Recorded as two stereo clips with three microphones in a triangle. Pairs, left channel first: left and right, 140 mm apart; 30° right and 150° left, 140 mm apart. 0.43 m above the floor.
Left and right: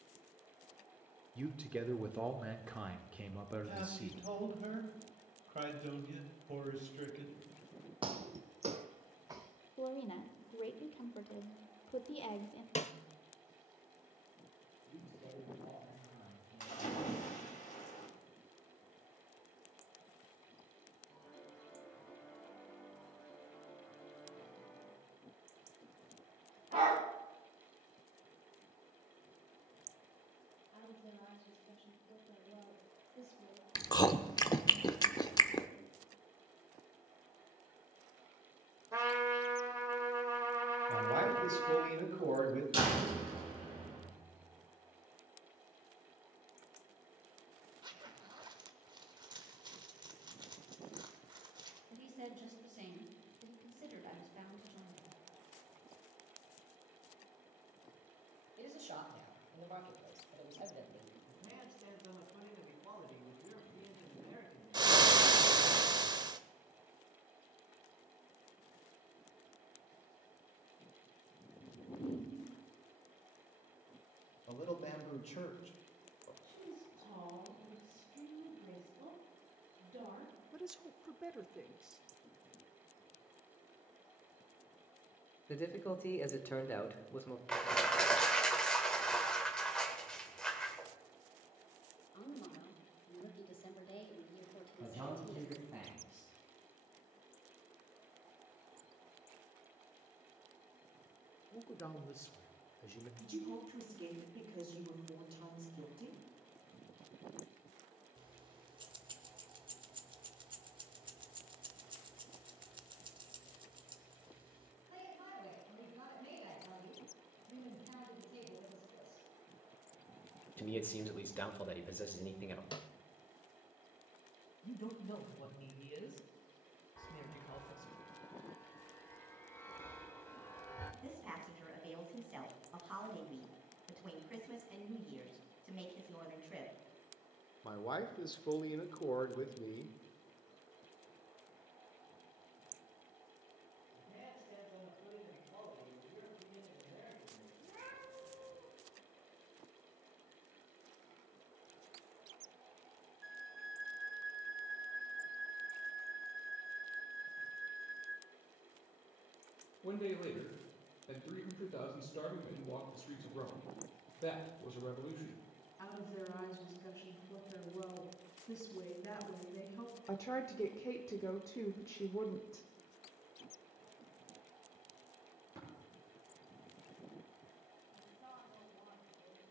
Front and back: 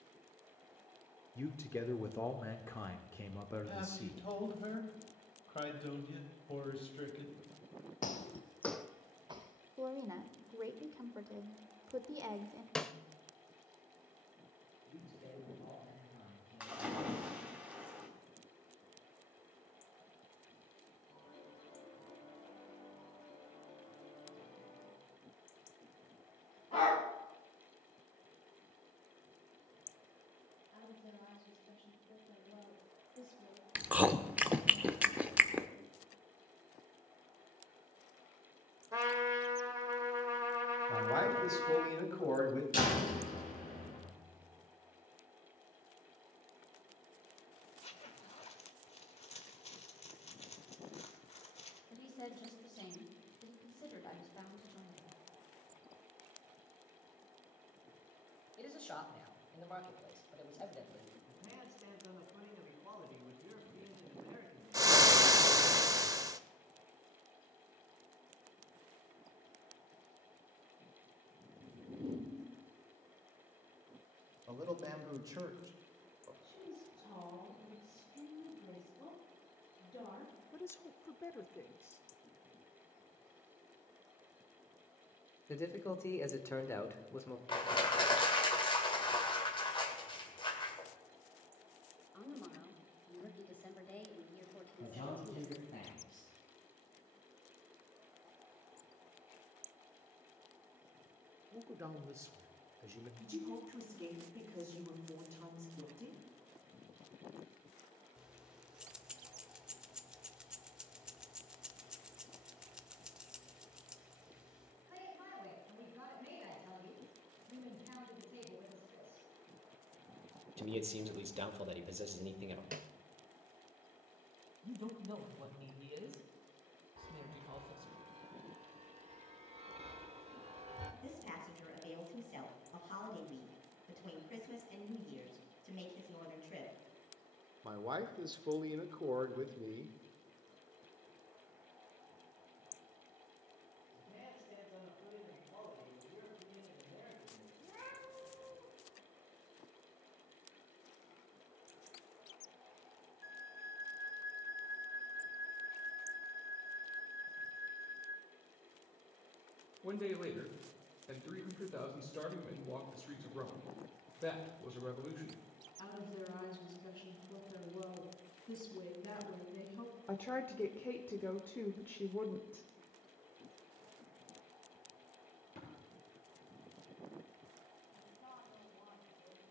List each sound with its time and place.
1.4 s a man speaking: 35° right, 0.8 m
3.7 s a man speaking: 75° right, 2.5 m
8.0 s footsteps: 40° right, 1.0 m; by 9.5 s 155° right, 1.5 m
9.8 s a woman speaking: 95° left, 1.0 m
12.8 s a snare drum: 55° left, 0.5 m
14.9 s a man speaking: 55° right, 7.5 m
16.6 s a splash: 70° left, 3 m
21.1 s a piano: 10° left, 5 m
26.7 s a dog barking: 70° right, 8.5 m
30.7 s a woman speaking: 45° right, 5.5 m
33.8 s chewing: 80° left, 0.6 m
38.9 s a trumpet: 150° right, 2 m
40.9 s a man speaking: 95° right, 3 m
42.7 s a door slam: 40° right, 4.5 m
47.8 s a zipper: 45° right, 1.1 m
51.9 s a woman speaking: 90° right, 2.5 m
58.6 s a man speaking: 110° right, 2.5 m
61.3 s a man speaking: 145° right, 5 m
64.7 s frying: 145° right, 0.5 m
71.6 s a whoosh: 115° left, 1.4 m
74.5 s a man speaking: 95° left, 1.8 m
76.4 s a woman speaking: 85° right, 7.5 m
80.5 s a woman speaking: 15° right, 0.7 m
85.5 s a man speaking: 25° left, 1.1 m
87.5 s crushing: 5° left, 1.6 m
92.1 s a woman speaking: 45° left, 2 m
94.8 s a man speaking: 20° right, 3 m
101.5 s a man speaking: 120° left, 0.8 m
103.2 s a woman speaking: 140° right, 4.5 m
108.2 s keys jangling: 125° right, 0.8 m
114.9 s a woman speaking: 135° right, 5.5 m
120.6 s a man speaking: 165° left, 1.2 m
122.7 s a snare drum: 145° left, 0.5 m
124.6 s a man speaking: 105° left, 2.5 m
127.0 s a chime: 160° left, 0.9 m
131.0 s a woman speaking: 10° right, 3.5 m
137.6 s a man speaking: 120° left, 0.9 m
143.9 s a man speaking: 70° right, 6.5 m
147.6 s a cat meowing: 110° right, 3 m
153.2 s a flute: 175° right, 0.7 m
159.8 s a man speaking: 50° left, 1.7 m
165.8 s a woman speaking: 20° left, 6.5 m
170.1 s a woman speaking: 35° left, 0.9 m
175.6 s tapping: 25° right, 7 m
177.9 s a woman speaking: 50° right, 7.5 m